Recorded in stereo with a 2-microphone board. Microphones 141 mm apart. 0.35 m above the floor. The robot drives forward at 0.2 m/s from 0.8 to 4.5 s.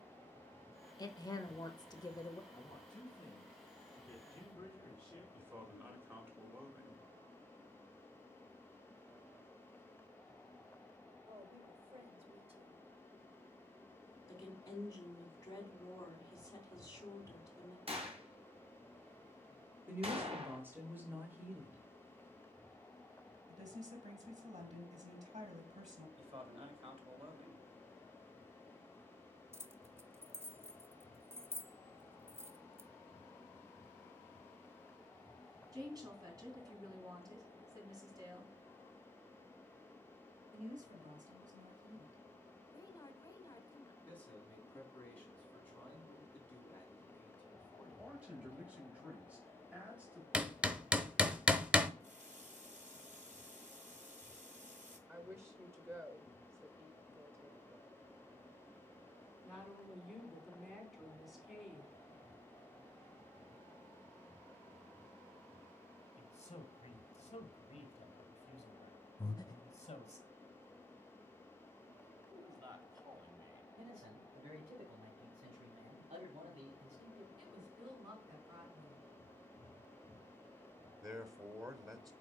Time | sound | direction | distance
1.0 | a woman speaking | 30° left (ahead or behind) | 0.9 m
2.5 | a man speaking | 30° left (ahead or behind) | 3 m
5.3 | a man speaking | 15° right (ahead or behind) | 1.5 m
11.2 | a woman speaking | 45° right (ahead or behind) | 1.4 m
14.3 | a woman speaking | 25° left (ahead or behind) | 3 m
17.9 | a gunshot | 45° right (ahead or behind) | 1.7 m
19.9 | a woman speaking | 15° right (ahead or behind) | 1.2 m
23.5 | a woman speaking | 60° right (ahead or behind) | 2.5 m
26.2 | a man speaking | 45° right (ahead or behind) | 1.9 m
29.5 | keys jangling | 20° right (ahead or behind) | 0.5 m
35.7 | a woman speaking | 30° right (ahead or behind) | 3 m
40.5 | a woman speaking | 70° right (ahead or behind) | 3.5 m
42.7 | a woman speaking | 25° left (ahead or behind) | 1.1 m
44.0 | a man speaking | 10° left (ahead or behind) | 2.5 m
47.9 | a man speaking | 10° right (ahead or behind) | 1.8 m
50.3 | hammering | 10° right (ahead or behind) | 0.7 m
52.0 | a running tap | 60° right (ahead or behind) | 1.1 m
55.1 | a woman speaking | 20° right (ahead or behind) | 0.9 m
59.4 | a woman speaking | centre (ahead or behind) | 3.5 m
66.2 | a man speaking | 50° left (ahead or behind) | 1.6 m
69.2 | breathing | 30° left (ahead or behind) | 0.8 m
72.3 | a man speaking | 30° right (ahead or behind) | 1.2 m
73.8 | a man speaking | 50° right (ahead or behind) | 2 m
77.4 | a woman speaking | 35° right (ahead or behind) | 3.5 m
81.0 | a man speaking | 30° right (ahead or behind) | 0.9 m